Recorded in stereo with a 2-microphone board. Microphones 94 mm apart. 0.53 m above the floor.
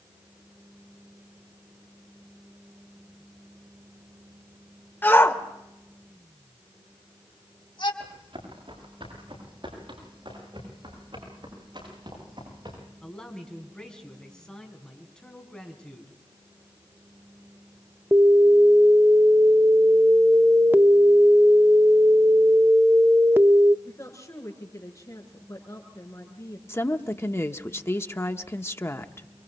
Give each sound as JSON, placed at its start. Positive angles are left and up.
{"t": 5.0, "sound": "a shout", "side_deg": 25, "distance_m": 2.0}
{"t": 8.0, "sound": "running footsteps", "side_deg": -65, "distance_m": 9.5}
{"t": 13.0, "sound": "a man speaking", "side_deg": 10, "distance_m": 4.0}
{"t": 18.1, "sound": "an alarm", "side_deg": -25, "distance_m": 0.5}
{"t": 23.9, "sound": "a woman speaking", "side_deg": 35, "distance_m": 7.5}
{"t": 26.7, "sound": "a woman speaking", "side_deg": 30, "distance_m": 1.0}